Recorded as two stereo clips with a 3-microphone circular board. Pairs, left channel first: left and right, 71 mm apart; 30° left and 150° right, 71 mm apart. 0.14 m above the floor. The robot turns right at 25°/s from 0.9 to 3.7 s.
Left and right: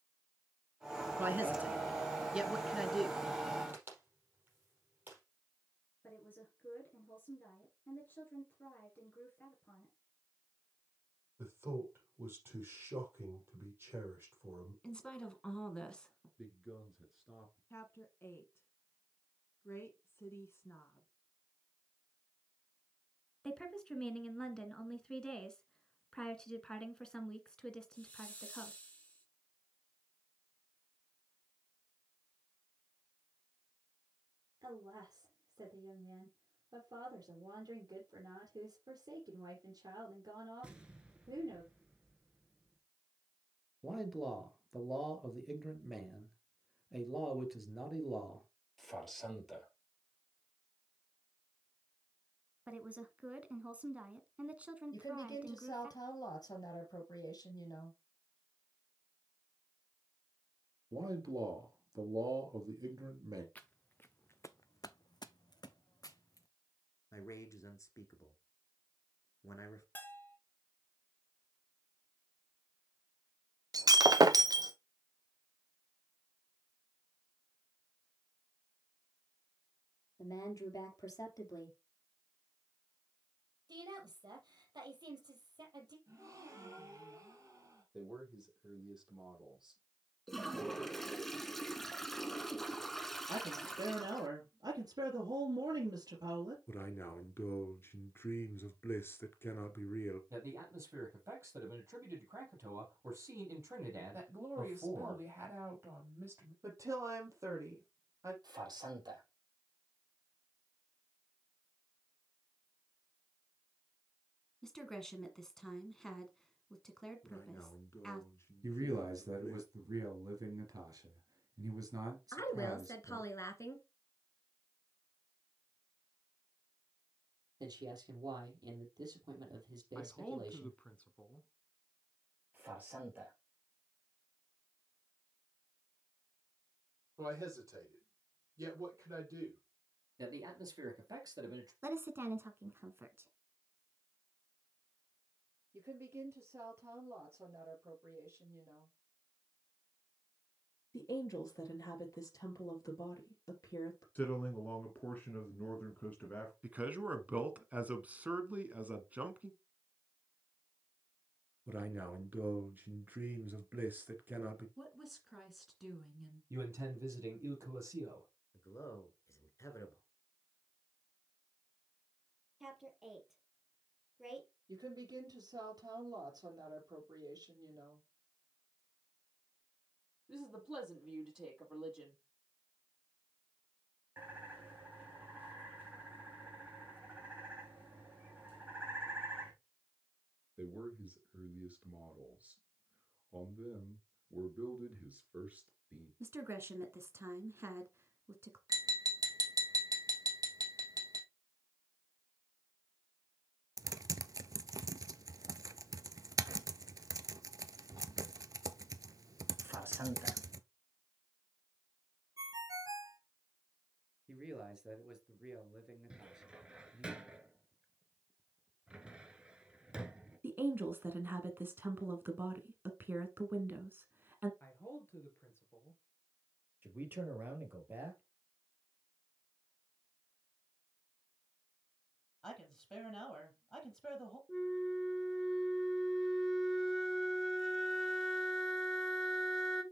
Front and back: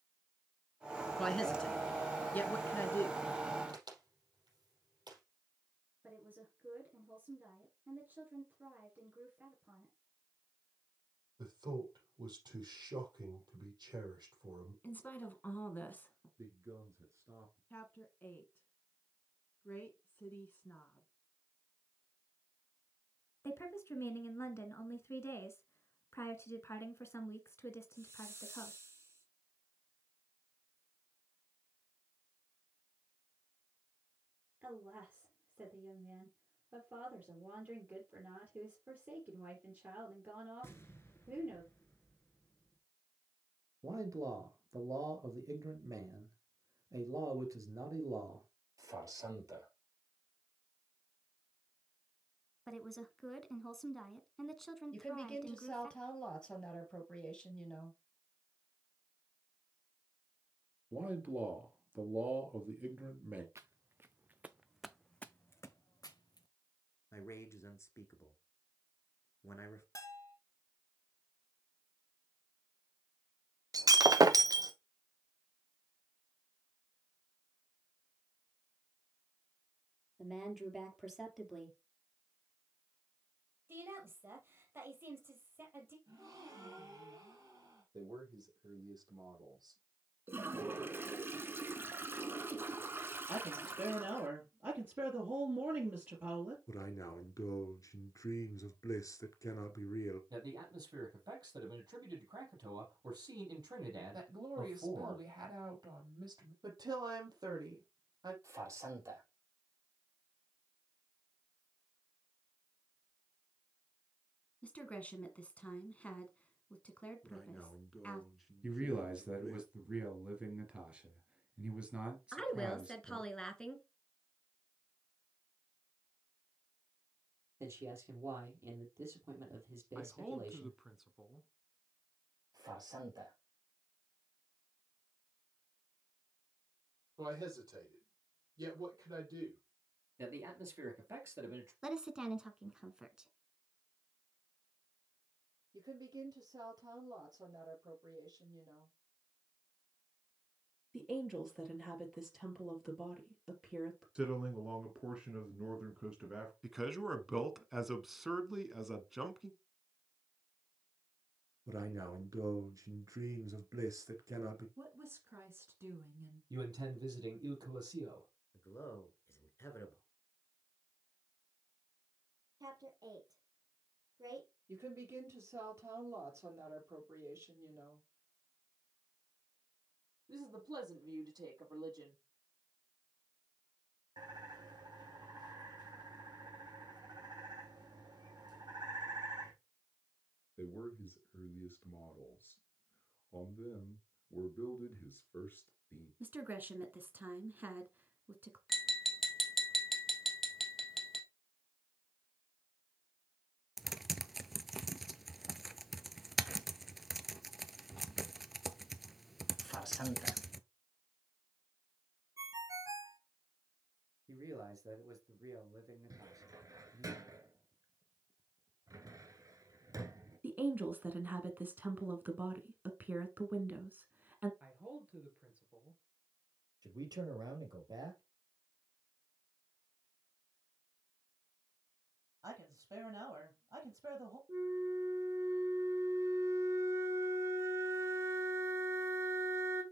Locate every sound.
1.2 s a man speaking: 50° right, 1.5 m; by 3.2 s straight ahead, 1.5 m
3.7 s a crack: 150° right, 4.5 m
6.0 s a woman speaking: 150° left, 3 m
11.4 s a man speaking: 145° right, 4.5 m
14.8 s a woman speaking: 30° left, 1.5 m
16.4 s a man speaking: 175° right, 2.5 m
17.7 s a woman speaking: 70° left, 1.4 m
23.4 s a woman speaking: 15° left, 1.6 m
27.9 s a hiss: 160° left, 3.5 m
34.6 s a woman speaking: 95° right, 3.5 m
40.6 s an explosion: 15° right, 1.5 m
43.8 s a man speaking: 175° right, 2 m
48.8 s a man speaking: straight behind, 4 m
52.7 s a woman speaking: 55° right, 1.1 m
54.9 s a woman speaking: 105° left, 3 m
60.9 s a man speaking: 90° right, 2.5 m
63.5 s footsteps: 160° left, 1.1 m; by 66.5 s 50° left, 0.9 m
67.1 s a man speaking: 65° left, 1.7 m
70.0 s a bell: 35° left, 1.3 m
73.7 s breaking glass: 120° right, 1.0 m
80.2 s a woman speaking: 125° left, 3.5 m
83.7 s a woman speaking: 95° right, 3.5 m
86.1 s a gasp: 125° right, 3.5 m
87.9 s a man speaking: 170° right, 5 m
90.3 s a toilet flushing: 175° left, 0.8 m
93.3 s a woman speaking: 100° right, 3 m
96.7 s a man speaking: 45° left, 1.7 m
100.3 s a man speaking: 140° right, 4.5 m
104.1 s a woman speaking: 145° right, 4.5 m
106.6 s a woman speaking: 130° right, 3.5 m
108.4 s a man speaking: 110° right, 4 m
114.6 s a woman speaking: 20° left, 1.6 m
117.2 s a man speaking: 120° left, 2 m
118.6 s a man speaking: 80° right, 3 m
122.3 s a woman speaking: 105° left, 1.6 m
127.6 s a man speaking: 100° right, 3.5 m
129.9 s a man speaking: 130° left, 1.1 m
132.5 s a man speaking: 155° right, 2.5 m
137.2 s a man speaking: 125° right, 4.5 m
140.2 s a man speaking: 110° right, 3.5 m
141.8 s a woman speaking: 80° right, 1.2 m
145.7 s a woman speaking: 140° right, 3.5 m
150.9 s a woman speaking: 125° left, 3 m
154.2 s a man speaking: 140° left, 1.4 m
156.6 s a man speaking: 70° right, 1.2 m
161.7 s a man speaking: 145° right, 2.5 m
164.8 s a woman speaking: straight behind, 2 m
166.5 s a man speaking: 135° right, 4.5 m
168.5 s a man speaking: 65° left, 2.0 m
172.6 s a woman speaking: 175° right, 3.5 m
174.7 s a woman speaking: 105° right, 3.5 m
180.3 s a woman speaking: 170° right, 5 m
184.2 s a bird: 155° right, 4.5 m
190.6 s a man speaking: 25° right, 2.5 m
196.2 s a woman speaking: 110° right, 1.7 m
198.7 s tapping: 60° right, 1.6 m
203.8 s typing on a keyboard: 65° right, 0.5 m
209.6 s a man speaking: 55° right, 1.3 m
212.4 s a ringtone: 115° right, 1.2 m
214.3 s a man speaking: 170° right, 2.5 m
216.1 s a cupboard door: 165° right, 1.2 m
220.4 s a woman speaking: 115° right, 1.2 m
224.6 s a man speaking: 145° left, 2.5 m
226.8 s a man speaking: 150° right, 3 m
232.4 s a woman speaking: 175° left, 4.5 m
234.5 s a flute: 175° left, 1.3 m